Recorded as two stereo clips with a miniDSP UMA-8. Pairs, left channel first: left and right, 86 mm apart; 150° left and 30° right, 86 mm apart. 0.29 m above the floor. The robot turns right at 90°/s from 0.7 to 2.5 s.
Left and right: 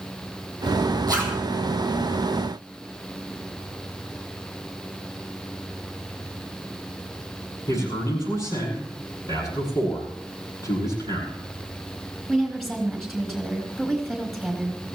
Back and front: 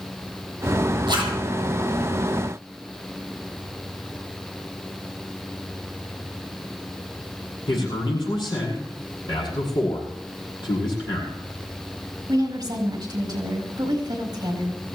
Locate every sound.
1.1 s a zipper: 55° right, 3 m; by 1.4 s 25° right, 3 m
7.7 s a man speaking: 135° left, 8.5 m
12.3 s a woman speaking: straight ahead, 4.5 m